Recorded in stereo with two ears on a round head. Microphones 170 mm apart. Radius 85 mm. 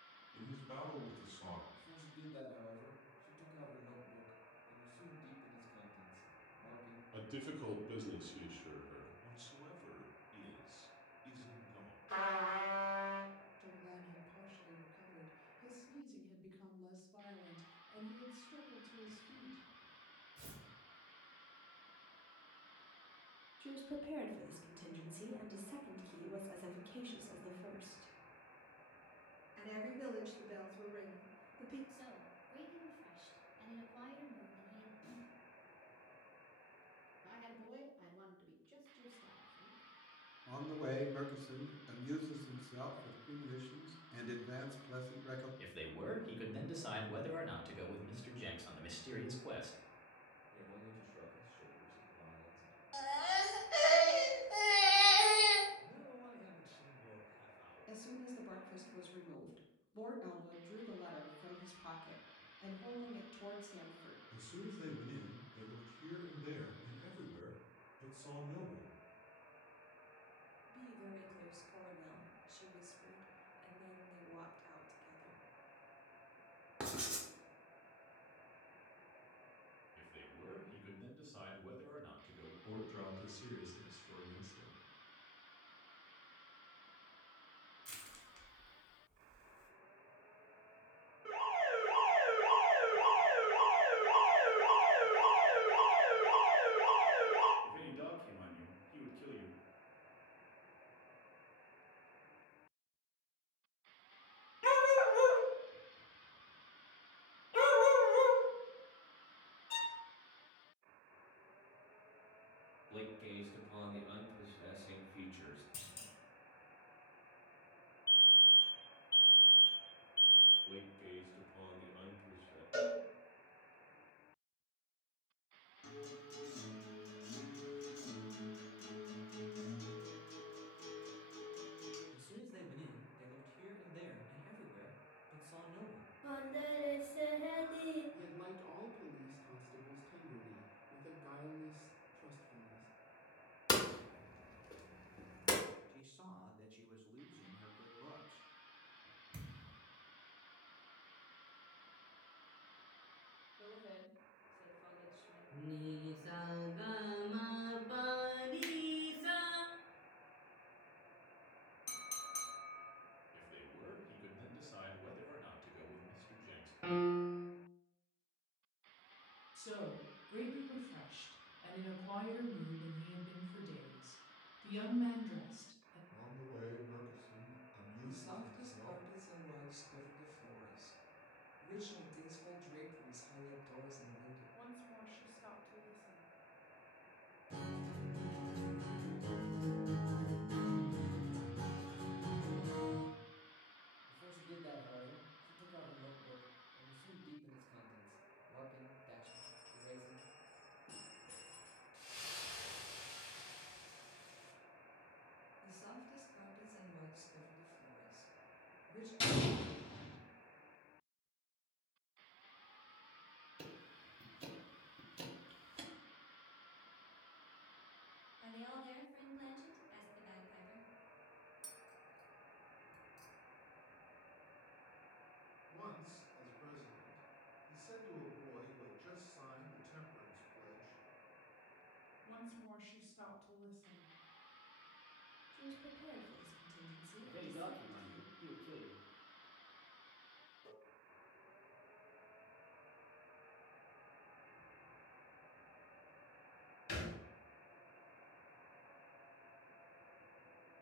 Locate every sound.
0.3 s a man speaking: 30° left (ahead or behind), 1.8 m
1.7 s a man speaking: 25° left (ahead or behind), 1.1 m
7.1 s a man speaking: 25° right (ahead or behind), 0.7 m
9.2 s a man speaking: centre (ahead or behind), 0.7 m
12.1 s a trumpet: 65° left (ahead or behind), 1.7 m
13.6 s a woman speaking: 5° right (ahead or behind), 0.9 m
20.4 s tearing paper: 40° right (ahead or behind), 1.0 m
23.6 s a woman speaking: 10° right (ahead or behind), 0.7 m
29.6 s a woman speaking: 5° right (ahead or behind), 1.3 m
31.9 s a woman speaking: 5° right (ahead or behind), 1.0 m
35.0 s a snare drum: 40° left (ahead or behind), 1.8 m
37.2 s a woman speaking: 30° right (ahead or behind), 0.9 m
40.5 s a man speaking: centre (ahead or behind), 0.8 m
45.6 s a man speaking: centre (ahead or behind), 0.8 m
50.5 s a man speaking: 15° right (ahead or behind), 1.1 m
52.9 s a baby crying: 5° left (ahead or behind), 0.7 m
55.8 s a man speaking: 35° left (ahead or behind), 1.5 m
57.9 s a woman speaking: 25° left (ahead or behind), 0.8 m
64.3 s a man speaking: 15° right (ahead or behind), 1.8 m
70.7 s a woman speaking: centre (ahead or behind), 0.9 m
76.8 s writing: 5° right (ahead or behind), 0.8 m
80.0 s a man speaking: 10° left (ahead or behind), 1.3 m
82.6 s a man speaking: 30° left (ahead or behind), 1.3 m
87.8 s crushing: centre (ahead or behind), 1.0 m
91.2 s an alarm: 5° right (ahead or behind), 1.7 m
97.6 s a man speaking: 45° left (ahead or behind), 1.1 m
104.6 s a dog barking: 40° left (ahead or behind), 0.6 m
109.7 s a violin: 55° left (ahead or behind), 0.7 m
112.9 s a man speaking: 30° left (ahead or behind), 1.3 m
115.7 s a clunk: 50° left (ahead or behind), 0.7 m
118.1 s a fire alarm: 20° left (ahead or behind), 1.8 m
120.7 s a man speaking: 10° left (ahead or behind), 0.9 m
122.7 s a cowbell: 25° right (ahead or behind), 1.9 m
125.8 s a guitar: 85° left, 1.2 m
132.1 s a man speaking: 5° right (ahead or behind), 1.2 m
136.2 s singing: 25° left (ahead or behind), 2.0 m
138.1 s a man speaking: 10° right (ahead or behind), 1.2 m
143.7 s hammering: 20° left (ahead or behind), 0.5 m
145.9 s a man speaking: 5° right (ahead or behind), 0.6 m
149.3 s a thud: 25° right (ahead or behind), 0.8 m
153.6 s a woman speaking: 5° right (ahead or behind), 0.6 m
155.5 s singing: 35° right (ahead or behind), 1.8 m
158.6 s a finger snap: 35° right (ahead or behind), 0.5 m
161.9 s a clink: 55° left (ahead or behind), 0.9 m
163.3 s a man speaking: 20° left (ahead or behind), 0.9 m
166.8 s a piano: 15° right (ahead or behind), 0.7 m
169.6 s a woman speaking: 35° left (ahead or behind), 1.3 m
176.1 s a man speaking: 60° left (ahead or behind), 1.9 m
178.0 s a woman speaking: centre (ahead or behind), 1.4 m
184.5 s a woman speaking: 5° left (ahead or behind), 0.7 m
187.5 s a guitar: 30° right (ahead or behind), 0.8 m
194.1 s a man speaking: 25° right (ahead or behind), 0.8 m
199.2 s a bell: 35° left (ahead or behind), 1.5 m
201.9 s a splash: 45° left (ahead or behind), 1.1 m
205.6 s a woman speaking: 55° left (ahead or behind), 1.6 m
209.2 s an explosion: 25° left (ahead or behind), 0.6 m
213.6 s ticking: 30° right (ahead or behind), 0.6 m
218.4 s a woman speaking: 60° left (ahead or behind), 1.8 m
221.6 s tapping: centre (ahead or behind), 0.6 m
225.7 s a man speaking: 5° left (ahead or behind), 1.6 m
232.2 s a woman speaking: 35° left (ahead or behind), 1.2 m
235.5 s a woman speaking: 20° right (ahead or behind), 1.0 m
237.2 s a man speaking: 30° right (ahead or behind), 1.8 m
240.7 s tapping: 30° right (ahead or behind), 1.4 m
246.9 s a thud: 85° left, 1.3 m